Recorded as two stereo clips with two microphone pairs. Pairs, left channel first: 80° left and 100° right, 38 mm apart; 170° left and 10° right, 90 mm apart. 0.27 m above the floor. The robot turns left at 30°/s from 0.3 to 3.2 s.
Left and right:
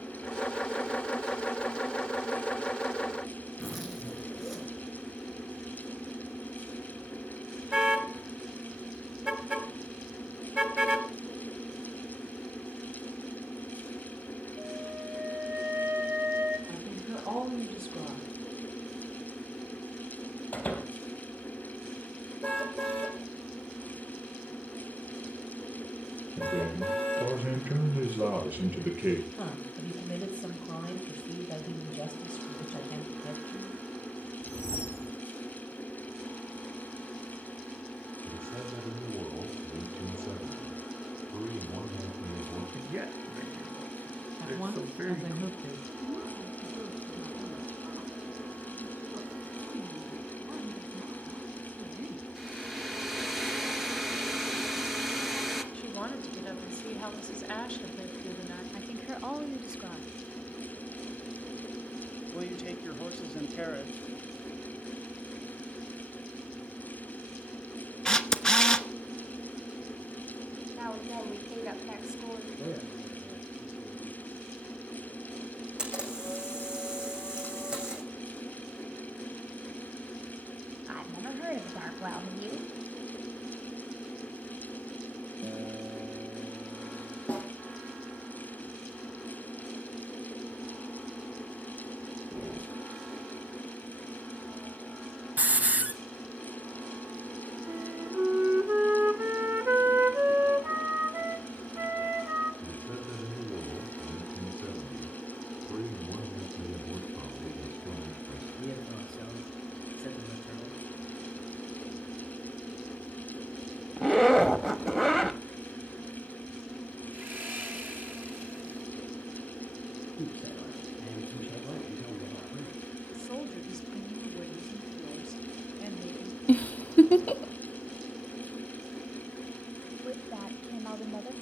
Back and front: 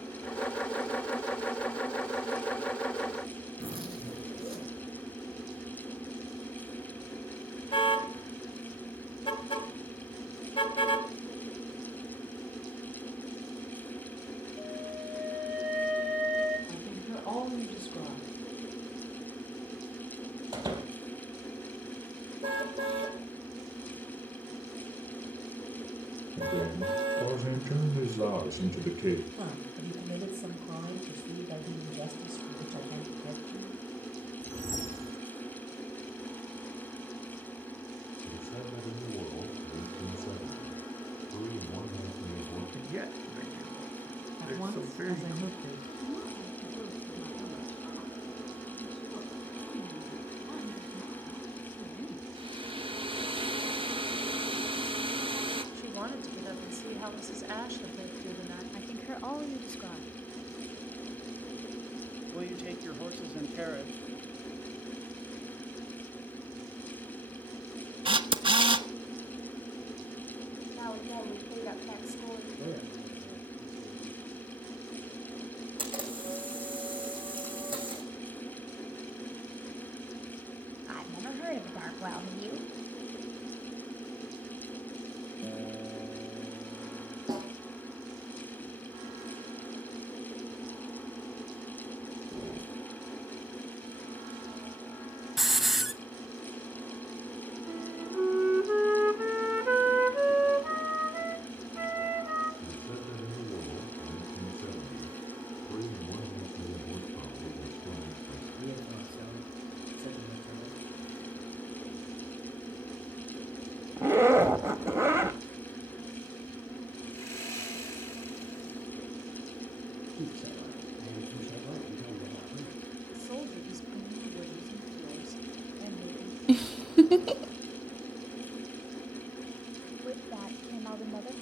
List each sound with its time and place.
3.6 s a zipper: 15° right, 5 m
7.7 s a car horn: 165° right, 2 m
14.6 s a flute: 85° right, 3.5 m
16.7 s a woman speaking: 115° right, 6.5 m
20.5 s a door slam: 30° left, 4.5 m
22.4 s a car horn: 15° right, 7 m
26.4 s a man speaking: 65° right, 5.5 m
29.3 s a woman speaking: 20° left, 7 m
34.4 s a whoosh: 140° right, 2.5 m
38.2 s a man speaking: 125° right, 8 m
42.7 s a man speaking: 75° right, 3 m
44.4 s a woman speaking: 60° right, 2.5 m
45.9 s a woman speaking: 100° right, 2.5 m
52.4 s a hair dryer: 15° right, 2.5 m
55.7 s a woman speaking: 35° left, 1.9 m
58.7 s a woman speaking: 130° right, 1.0 m
62.3 s a man speaking: 45° left, 1.1 m
68.0 s a camera shutter: 10° left, 1.0 m
70.7 s a woman speaking: 160° right, 1.9 m
72.6 s a man speaking: 50° right, 4.5 m
75.8 s a camera shutter: 35° right, 7 m
80.9 s a woman speaking: 85° right, 1.3 m
85.4 s a guitar: 95° right, 1.2 m
87.3 s a snare drum: 35° left, 6.5 m
92.3 s breathing: 70° right, 3.5 m
95.4 s a hiss: 95° right, 1.4 m
97.7 s a flute: 80° right, 1.3 m
102.6 s a man speaking: 135° right, 3 m
108.6 s a man speaking: 5° left, 3 m
114.0 s a zipper: 20° right, 1.5 m
117.1 s sawing: 130° right, 4.5 m
120.2 s a man speaking: 30° left, 6.5 m
123.1 s a woman speaking: 15° left, 1.4 m
126.5 s a giggle: 80° left, 0.6 m
130.0 s a woman speaking: 70° right, 0.9 m